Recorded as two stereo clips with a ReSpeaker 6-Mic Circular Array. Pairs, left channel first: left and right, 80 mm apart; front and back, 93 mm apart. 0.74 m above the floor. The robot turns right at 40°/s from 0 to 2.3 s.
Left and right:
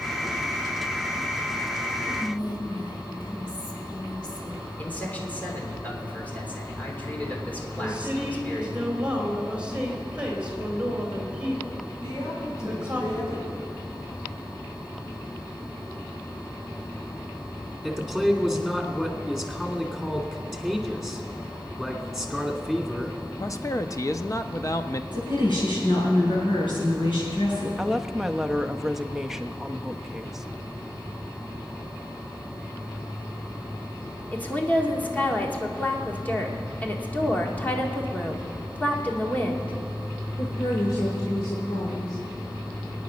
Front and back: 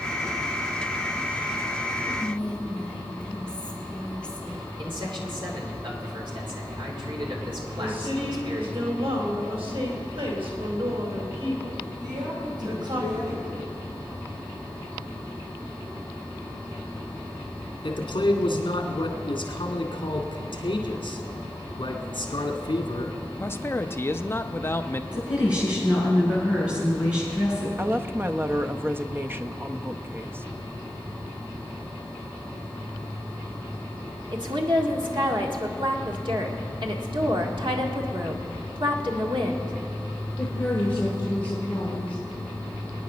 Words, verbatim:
In section seven of the first essay, I treated of this class of experience. The city is no longer a safe place for northern people. The clock. Yet the plague was not what is commonly called contagious, like scarlet fever. Prosperity is not without many. It's a pity she should not remember hers and the way she dresses. I left my letter of resignation on the bookcase. Its windows and skylights were black with dirt, and its door, tied up with rope, flapped in the wind. The birds are through the walls.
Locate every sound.
2.0 s whispering: 70° left, 3.5 m; by 4.8 s 80° left, 3.5 m
4.8 s a man speaking: 160° left, 3 m
7.8 s a woman speaking: 165° right, 3.5 m
12.0 s a woman speaking: 145° left, 6 m
17.8 s a man speaking: 5° left, 2 m
23.4 s a man speaking: 55° left, 0.6 m
25.1 s a woman speaking: 100° left, 8 m
27.8 s a woman speaking: 170° right, 0.6 m
34.3 s a woman speaking: 160° left, 1.8 m
40.4 s a woman speaking: 70° left, 2 m